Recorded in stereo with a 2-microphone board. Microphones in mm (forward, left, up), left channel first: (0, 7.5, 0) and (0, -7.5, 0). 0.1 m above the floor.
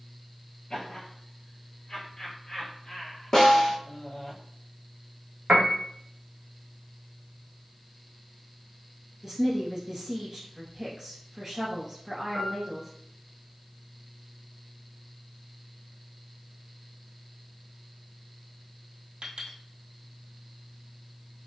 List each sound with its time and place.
0.7 s laughter: 40° left (ahead or behind), 2 m; by 4.3 s 10° right (ahead or behind), 2 m
3.3 s a snare drum: 45° left (ahead or behind), 0.9 m
5.5 s a piano: 40° right (ahead or behind), 1.0 m
9.2 s a woman speaking: 20° right (ahead or behind), 1.5 m
12.3 s a piano: 30° left (ahead or behind), 1.5 m
19.2 s a clink: 65° right (ahead or behind), 1.7 m